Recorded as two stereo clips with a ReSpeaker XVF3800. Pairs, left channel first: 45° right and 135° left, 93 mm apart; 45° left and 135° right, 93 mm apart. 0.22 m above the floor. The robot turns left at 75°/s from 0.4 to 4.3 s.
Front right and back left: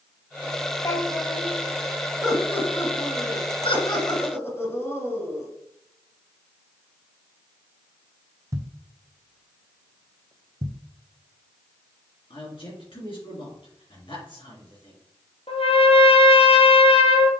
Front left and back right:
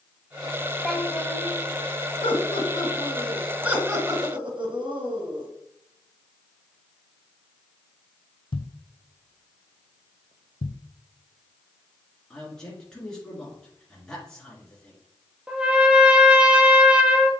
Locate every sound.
0.8 s a child speaking: 30° right, 0.8 m; by 1.5 s 80° right, 0.8 m
2.2 s laughter: 50° left, 2.5 m; by 5.5 s 105° right, 2.5 m
8.5 s a thud: 75° left, 0.8 m
12.3 s a man speaking: 35° right, 3.5 m
15.5 s a trumpet: 55° right, 1.0 m